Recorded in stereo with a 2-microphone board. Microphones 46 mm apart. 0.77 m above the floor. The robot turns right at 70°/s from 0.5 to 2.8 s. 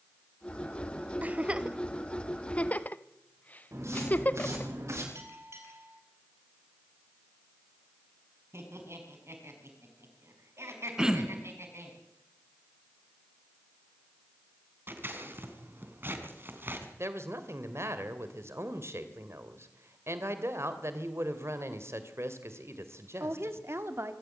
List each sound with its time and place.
1.2 s a giggle: 35° right (ahead or behind), 0.8 m; by 4.7 s 35° left (ahead or behind), 0.8 m
3.7 s footsteps: 85° right, 9.5 m
5.2 s a bell: 80° right, 6 m
8.5 s laughter: 70° right (ahead or behind), 6.5 m
11.0 s throat clearing: 15° right (ahead or behind), 2 m
14.9 s scissors: 50° right (ahead or behind), 3 m
17.0 s a woman speaking: 70° right (ahead or behind), 2.5 m
23.2 s a woman speaking: 65° right (ahead or behind), 2 m